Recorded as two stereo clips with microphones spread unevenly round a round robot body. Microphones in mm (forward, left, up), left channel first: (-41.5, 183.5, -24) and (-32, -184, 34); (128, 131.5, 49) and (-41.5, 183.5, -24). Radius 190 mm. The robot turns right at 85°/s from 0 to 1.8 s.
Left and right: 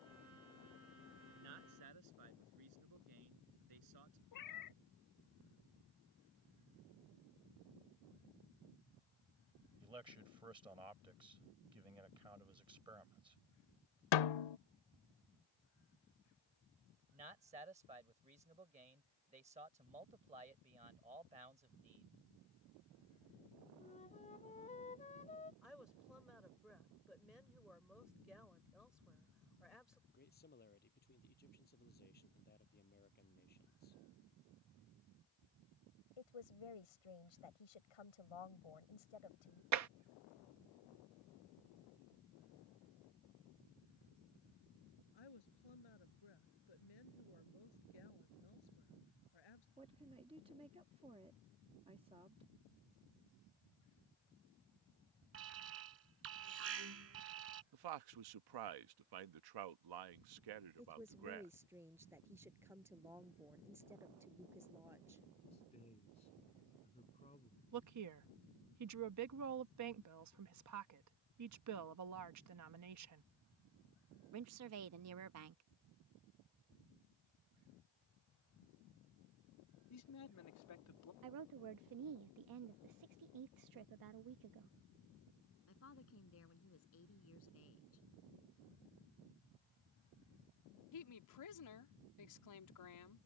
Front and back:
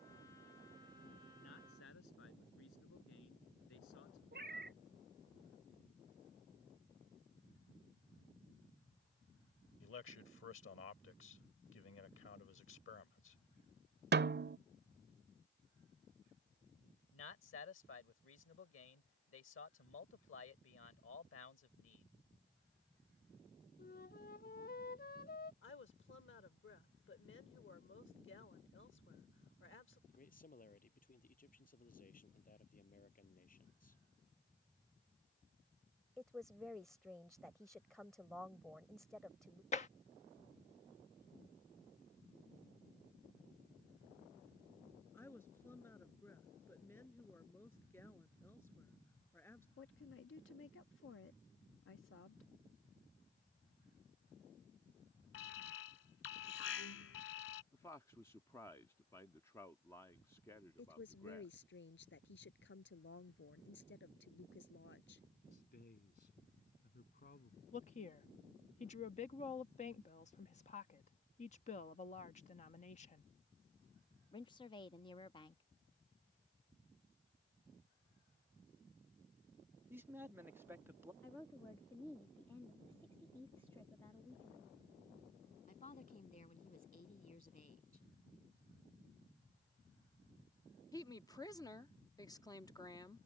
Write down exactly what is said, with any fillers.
Not satisfied with reasonable gain, they sought to fulfill He lectured first on optics, giving an account of his experiments. Not satisfied with reasonable gain, they sought to multiply it beyond all bounds of need. I was plumb out of breath, but men who are most gallant elsewhere are absolutely... Great similarity between the Egyptian civilization and that of the American nations. It was very strange that he should come to Longbourn instead of to... I was plumb out of breath, but men who are most gallant elsewhere are absolutely... What can I do to make up for it? I sobbed. The fox was surprised to find the trout lying scattered it about the grass. It was very strange that he should come to Longbourn instead of to Lucas Lodge. Stays. I heard probably. Look here. He drew a big roll of bank bills from his pocket, each bill of a large denomination. Wrench surveyed the nearer bank. These madmen expect to blow. I wrote the word finis at the end of the sixty-eighth strip about a week ago. My father came there when he was eighty years of age. Keep me prisoner, exclaimed Graham.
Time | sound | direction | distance
1.4 | a man speaking | 80° right | ?
4.3 | a cat meowing | 130° left | ?
9.8 | a man speaking | 10° right | ?
14.1 | a snare drum | 115° left | ?
17.1 | a man speaking | 10° right | ?
23.8 | a flute | 15° left | ?
25.6 | a woman speaking | straight ahead | ?
30.1 | a man speaking | 25° left | ?
36.2 | a woman speaking | 75° left | ?
39.7 | tapping | 85° right | ?
45.1 | a woman speaking | 60° left | ?
49.8 | a woman speaking | 10° right | ?
55.3 | an alarm | 30° right | ?
57.7 | a man speaking | 115° right | ?
60.8 | a woman speaking | 5° right | ?
65.5 | a man speaking | 15° left | ?
67.7 | a woman speaking | 85° right | ?
74.3 | a woman speaking | 105° right | ?
79.9 | a man speaking | 105° left | ?
81.2 | a woman speaking | 115° right | ?
85.7 | a woman speaking | 30° left | ?
90.9 | a woman speaking | 65° left | ?